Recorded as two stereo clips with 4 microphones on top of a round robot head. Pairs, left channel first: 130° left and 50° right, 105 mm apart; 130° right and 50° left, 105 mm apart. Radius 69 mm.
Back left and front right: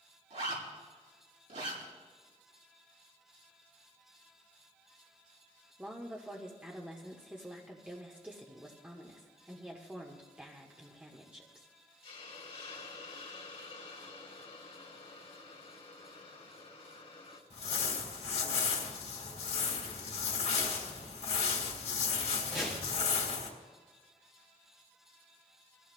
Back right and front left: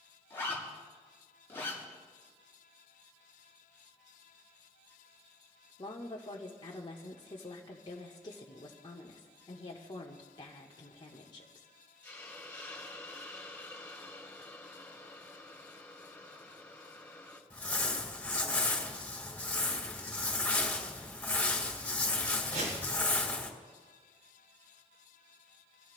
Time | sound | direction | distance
0.3 | a zipper | 60° right | 6 m
5.8 | a woman speaking | 125° right | 1.4 m
12.0 | a hiss | 160° left | 2.5 m
17.5 | crumpling | 155° left | 3 m
22.5 | a whoosh | 35° left | 6 m